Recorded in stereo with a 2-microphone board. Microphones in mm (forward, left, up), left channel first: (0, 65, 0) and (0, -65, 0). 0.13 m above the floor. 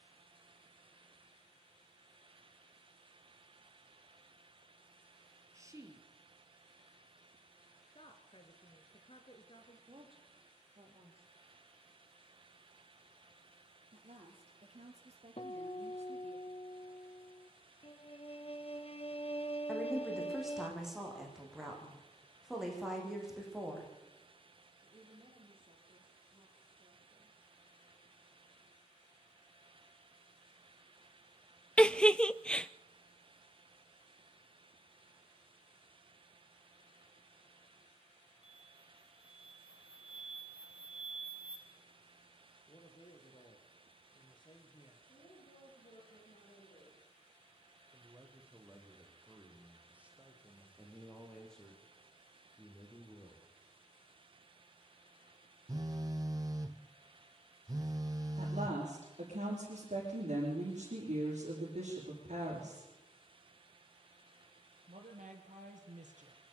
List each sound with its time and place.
5.5 s a woman speaking: 20° right (ahead or behind), 3.5 m
8.0 s a woman speaking: 45° left (ahead or behind), 2.5 m
9.9 s a woman speaking: 45° right (ahead or behind), 4 m
13.9 s a woman speaking: 55° right (ahead or behind), 3 m
15.4 s a guitar: 50° left (ahead or behind), 0.8 m
17.8 s a violin: 45° left (ahead or behind), 1.1 m
19.7 s a woman speaking: centre (ahead or behind), 7 m
24.8 s a woman speaking: 35° right (ahead or behind), 4 m
31.8 s a giggle: 10° left (ahead or behind), 0.5 m
38.4 s an explosion: 5° right (ahead or behind), 2.5 m
42.7 s a man speaking: 40° left (ahead or behind), 3 m
45.1 s a woman speaking: 55° left (ahead or behind), 9.5 m
47.9 s a man speaking: 10° right (ahead or behind), 4.5 m
50.8 s a man speaking: 5° left (ahead or behind), 3.5 m
55.7 s a phone buzzing: 30° right (ahead or behind), 1.1 m
58.4 s a woman speaking: 60° right (ahead or behind), 7 m
64.9 s a woman speaking: 70° right (ahead or behind), 3.5 m